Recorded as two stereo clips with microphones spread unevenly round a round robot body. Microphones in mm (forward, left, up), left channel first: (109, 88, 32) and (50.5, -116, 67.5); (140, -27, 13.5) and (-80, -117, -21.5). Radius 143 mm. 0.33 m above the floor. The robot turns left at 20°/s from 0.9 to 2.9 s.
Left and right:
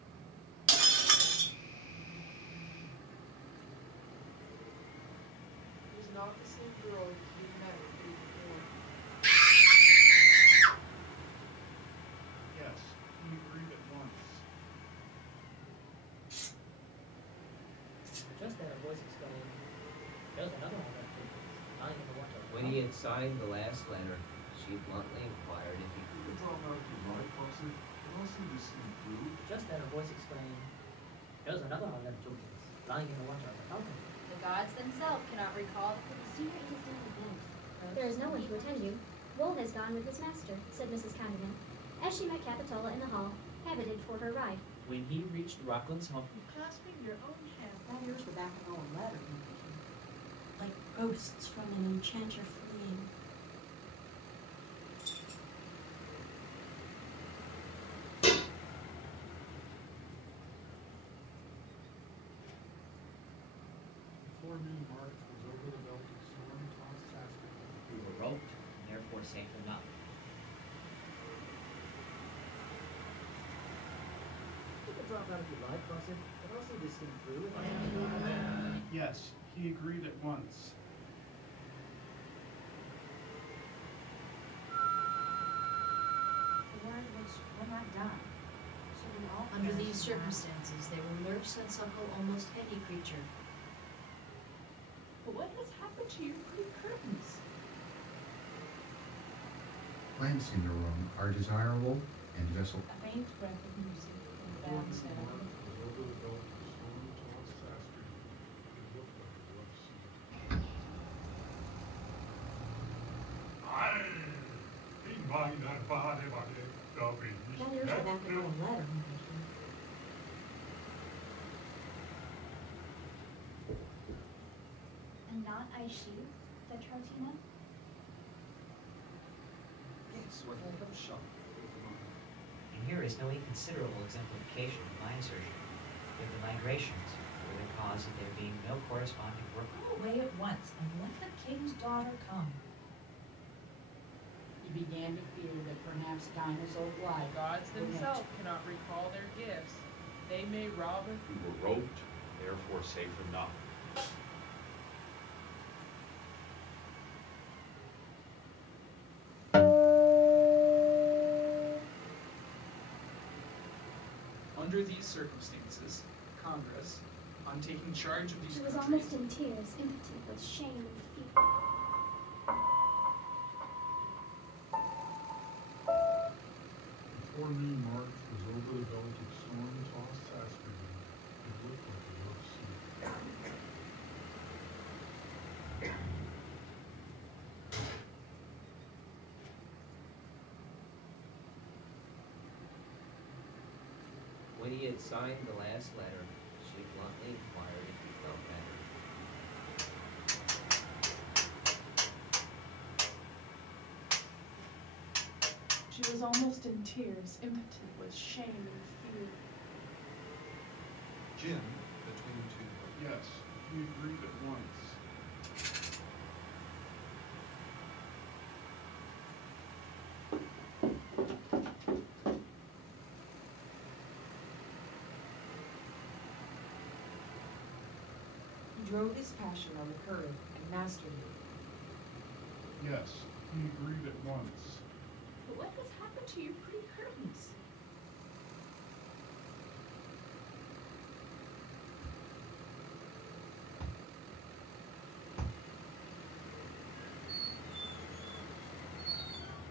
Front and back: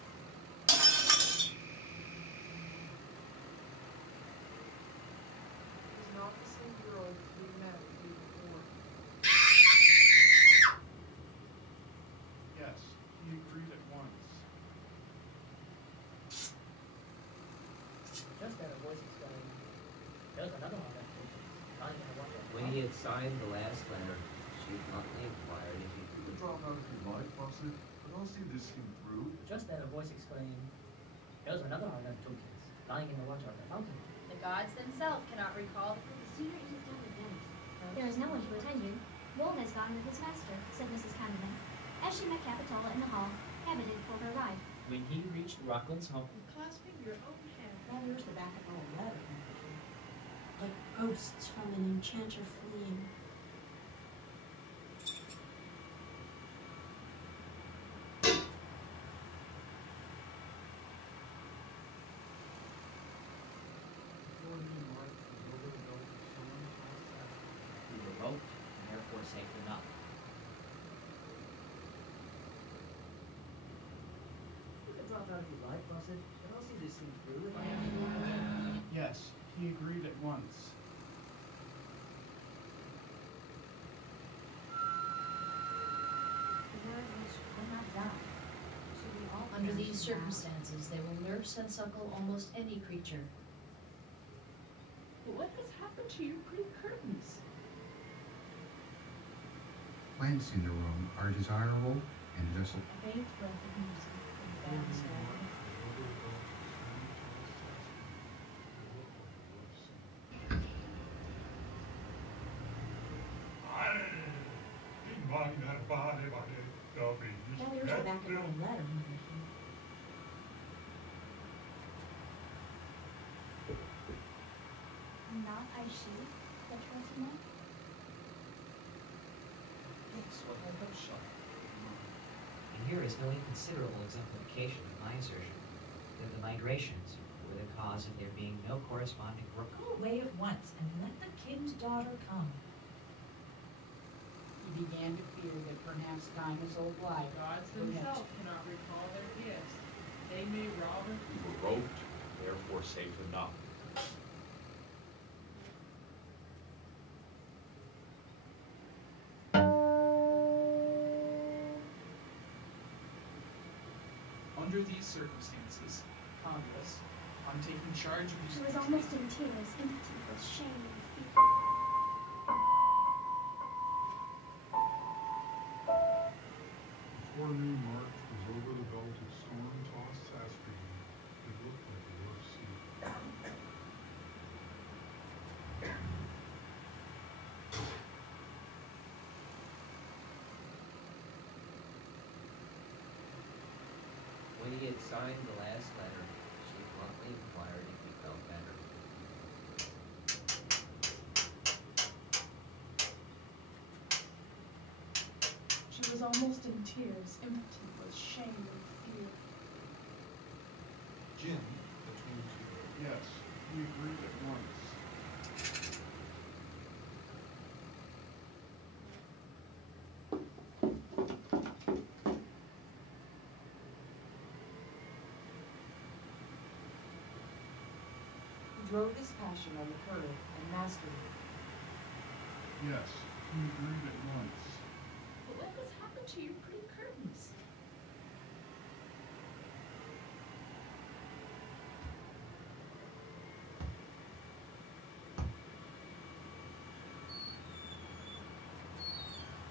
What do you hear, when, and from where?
0.7 s breaking glass: 85° right, 0.9 m; by 1.5 s 95° right, 0.9 m
5.9 s a woman speaking: 105° left, 1.1 m
9.2 s a scream: 90° right, 1.1 m
12.5 s a man speaking: 110° right, 1.3 m
16.3 s tearing paper: 165° right, 2 m
18.3 s a man speaking: 65° right, 0.9 m
22.5 s a man speaking: 85° left, 1.0 m
26.1 s a man speaking: 130° right, 1.7 m
29.4 s a man speaking: 160° left, 1.1 m
34.3 s a woman speaking: 85° right, 1.0 m
36.1 s a woman speaking: 80° left, 1.0 m
38.0 s a woman speaking: 170° right, 1.7 m
44.8 s a man speaking: 170° right, 1.2 m
46.3 s a woman speaking: 175° left, 1.8 m
47.9 s a woman speaking: 170° left, 0.9 m
50.6 s a woman speaking: 165° right, 1.9 m
55.0 s keys jangling: 135° left, 1.3 m
58.2 s dishes clattering: 60° left, 0.7 m
64.2 s a man speaking: 155° right, 1.1 m
67.9 s a man speaking: 60° left, 1.1 m
74.9 s a man speaking: 165° right, 1.8 m
77.5 s a microwave: 165° right, 1.6 m
78.9 s a man speaking: 150° left, 1.7 m
84.7 s a flute: 160° left, 1.1 m
86.7 s a woman speaking: 175° left, 1.0 m
89.5 s a woman speaking: 105° right, 1.5 m
95.2 s a woman speaking: 170° right, 1.5 m
100.2 s a man speaking: 105° left, 1.4 m
102.9 s a woman speaking: 160° left, 1.8 m
104.4 s a man speaking: 110° right, 1.8 m
110.3 s a bird: 120° right, 0.9 m
113.6 s singing: 145° right, 1.1 m
117.6 s a woman speaking: 145° right, 1.9 m
123.7 s a dropped coin: 110° right, 0.9 m
125.3 s a woman speaking: 145° right, 1.0 m
130.1 s a man speaking: 170° left, 1.0 m
132.7 s a man speaking: 160° left, 1.5 m
139.7 s a woman speaking: 160° left, 2 m
144.6 s a woman speaking: 165° right, 1.0 m
147.2 s a woman speaking: 15° left, 0.9 m
151.3 s a man speaking: 115° right, 1.2 m
154.0 s a snare drum: 135° right, 2 m
159.5 s a guitar: 35° left, 0.8 m
164.6 s a man speaking: 135° right, 1.2 m
168.5 s a woman speaking: 170° right, 1.8 m
171.4 s a piano: 15° right, 0.8 m
177.1 s a man speaking: 155° right, 1.9 m
183.0 s a cough: 100° right, 1.6 m
187.7 s a gunshot: 55° left, 0.8 m
194.6 s a man speaking: 140° right, 1.6 m
199.8 s tapping: 165° left, 1.8 m
205.9 s a woman speaking: 155° left, 1.1 m
211.4 s a man speaking: 125° right, 1.3 m
213.0 s a man speaking: 140° right, 1.6 m
215.4 s a rattle: 160° left, 2.5 m
220.3 s running footsteps: 85° right, 0.8 m; by 222.4 s 150° right, 1.3 m
228.8 s a woman speaking: 60° right, 1.2 m
232.8 s a man speaking: 160° left, 2 m
235.5 s a woman speaking: 140° right, 2 m
242.0 s a thud: 145° right, 1.1 m
246.9 s a squeak: 135° right, 1.5 m